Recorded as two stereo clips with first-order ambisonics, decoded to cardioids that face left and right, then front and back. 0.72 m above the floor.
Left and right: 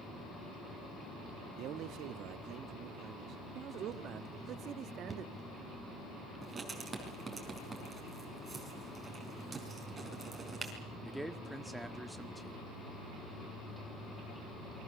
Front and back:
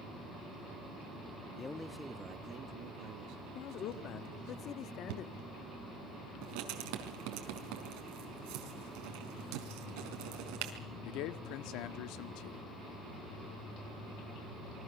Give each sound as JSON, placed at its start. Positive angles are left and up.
{"t": 1.6, "sound": "a man speaking", "azimuth_deg": -60, "distance_m": 1.5}
{"t": 3.5, "sound": "a man speaking", "azimuth_deg": -45, "distance_m": 0.9}
{"t": 5.1, "sound": "knocking", "azimuth_deg": -165, "distance_m": 4.0}
{"t": 6.4, "sound": "writing", "azimuth_deg": -165, "distance_m": 4.5}
{"t": 11.1, "sound": "a man speaking", "azimuth_deg": -5, "distance_m": 1.4}